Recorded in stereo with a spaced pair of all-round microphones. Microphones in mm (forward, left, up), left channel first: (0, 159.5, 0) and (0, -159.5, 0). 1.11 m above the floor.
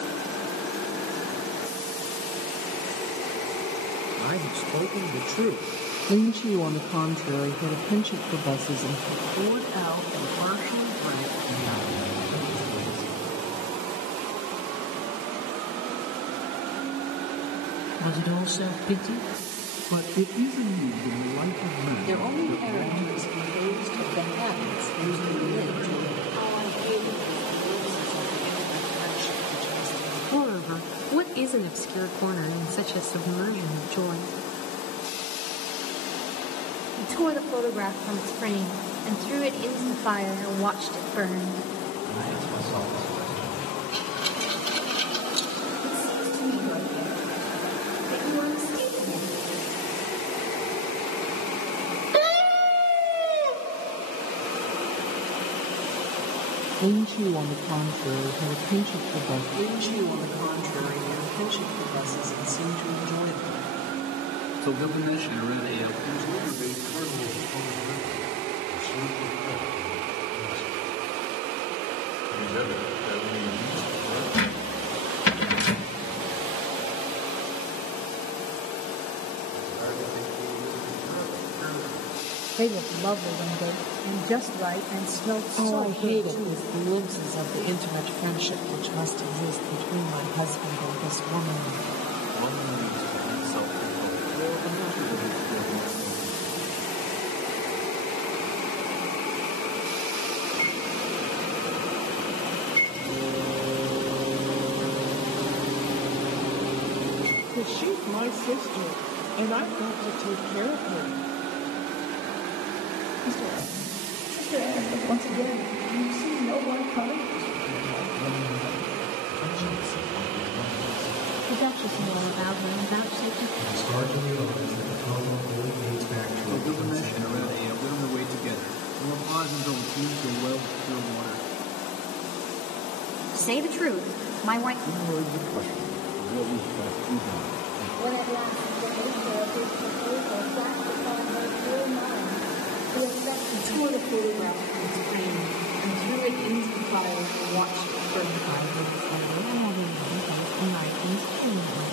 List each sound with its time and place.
4.2 s a man speaking: 40° right (ahead or behind), 0.9 m
6.1 s a woman speaking: 15° left (ahead or behind), 0.5 m
9.1 s a woman speaking: 80° right, 1.2 m
11.5 s a man speaking: 60° right (ahead or behind), 4.5 m
18.0 s a woman speaking: 45° left (ahead or behind), 1.2 m
19.9 s a man speaking: 65° right (ahead or behind), 0.9 m
22.1 s a woman speaking: 25° right (ahead or behind), 2.5 m
25.0 s a man speaking: 60° right (ahead or behind), 9 m
26.3 s a woman speaking: 85° right, 2.5 m
30.3 s a woman speaking: 55° left (ahead or behind), 0.7 m
37.0 s a woman speaking: centre (ahead or behind), 1.1 m
42.1 s a man speaking: 65° right (ahead or behind), 5.5 m
43.9 s breathing: 20° right (ahead or behind), 2.5 m
45.8 s a woman speaking: 55° right (ahead or behind), 5.5 m
52.1 s a scream: 35° right (ahead or behind), 1.5 m
56.8 s a woman speaking: 15° right (ahead or behind), 0.6 m
59.6 s a woman speaking: 40° right (ahead or behind), 3 m
64.6 s a man speaking: 55° right (ahead or behind), 1.3 m
66.0 s a man speaking: 5° left (ahead or behind), 2.5 m
72.3 s a man speaking: 40° right (ahead or behind), 3.5 m
74.3 s a cupboard door: 45° left (ahead or behind), 1.2 m
79.5 s a man speaking: 50° right (ahead or behind), 4 m
82.6 s a woman speaking: 10° right (ahead or behind), 0.9 m
85.6 s a woman speaking: 20° right (ahead or behind), 1.0 m
92.3 s a man speaking: 50° right (ahead or behind), 1.3 m
94.3 s a man speaking: 20° right (ahead or behind), 2 m
100.5 s a microwave: 15° right (ahead or behind), 0.5 m
107.5 s a woman speaking: 20° right (ahead or behind), 1.6 m
113.3 s a man speaking: 15° right (ahead or behind), 2 m
119.3 s a man speaking: 50° right (ahead or behind), 4.5 m
121.5 s a woman speaking: 50° right (ahead or behind), 1.3 m
123.6 s a man speaking: 20° right (ahead or behind), 4.5 m
126.5 s a man speaking: 45° left (ahead or behind), 1.5 m
133.3 s a woman speaking: 5° left (ahead or behind), 1.6 m
134.8 s a man speaking: 5° left (ahead or behind), 1.0 m
138.0 s a woman speaking: 15° right (ahead or behind), 4.5 m
143.5 s a woman speaking: 25° right (ahead or behind), 2.5 m
148.5 s a woman speaking: 65° right (ahead or behind), 0.7 m